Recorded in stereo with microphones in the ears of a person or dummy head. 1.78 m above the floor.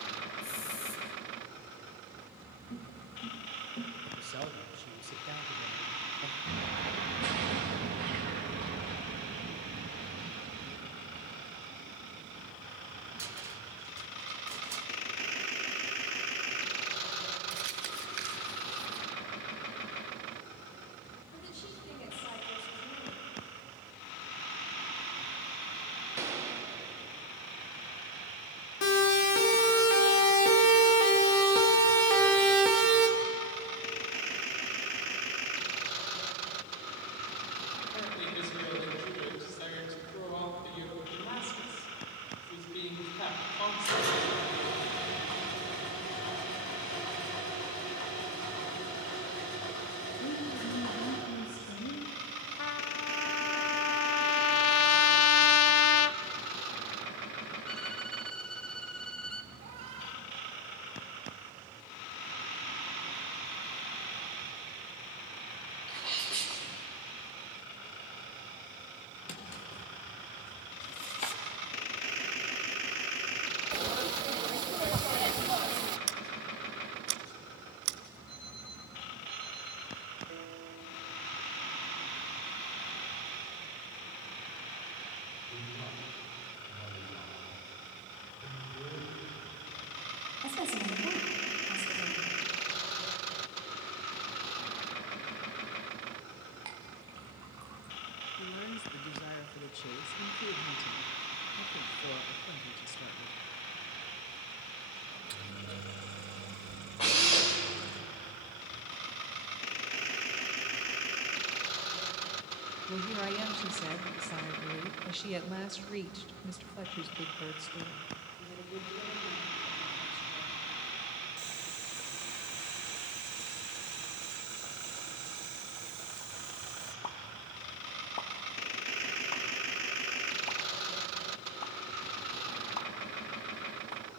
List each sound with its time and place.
0.4 s a hiss: 40° left (ahead or behind), 1.1 m
2.7 s footsteps: 50° left (ahead or behind), 5 m; by 3.9 s 45° left (ahead or behind), 5 m
4.0 s a man speaking: 50° right (ahead or behind), 1.6 m
6.5 s an explosion: 40° right (ahead or behind), 1.5 m
13.2 s a cupboard door: 15° right (ahead or behind), 1.0 m
17.5 s crumpling: 65° right (ahead or behind), 3 m
21.3 s a woman speaking: 35° left (ahead or behind), 5 m
26.2 s a gunshot: 15° right (ahead or behind), 0.8 m
28.8 s a siren: 60° left (ahead or behind), 3 m; by 33.1 s 10° right (ahead or behind), 2 m
37.9 s a woman speaking: 40° left (ahead or behind), 6.5 m
43.9 s a drill: 75° left (ahead or behind), 7.5 m
50.2 s a woman speaking: 75° left (ahead or behind), 2.5 m
52.6 s a trumpet: 80° left, 0.6 m
57.7 s a violin: centre (ahead or behind), 0.6 m
59.6 s a cat meowing: 40° right (ahead or behind), 4 m
65.9 s a sneeze: 5° left (ahead or behind), 4.5 m
69.3 s a drawer: 40° left (ahead or behind), 2 m
73.7 s frying: 25° right (ahead or behind), 0.6 m
76.1 s scissors: 60° right (ahead or behind), 0.6 m
78.3 s an alarm clock: 50° left (ahead or behind), 7.5 m
80.3 s a piano: 45° right (ahead or behind), 0.8 m
85.5 s a man speaking: 20° left (ahead or behind), 8 m
90.4 s a woman speaking: 10° right (ahead or behind), 3.5 m
96.7 s a clink: 20° right (ahead or behind), 1.0 m
98.4 s a woman speaking: 55° left (ahead or behind), 0.8 m
105.1 s a microwave: 50° right (ahead or behind), 3 m
107.0 s a drill: 30° left (ahead or behind), 6 m
112.9 s a woman speaking: centre (ahead or behind), 1.5 m
118.4 s a woman speaking: 20° left (ahead or behind), 4 m
121.4 s boiling: 30° right (ahead or behind), 1.1 m
127.0 s a pop: 35° left (ahead or behind), 0.9 m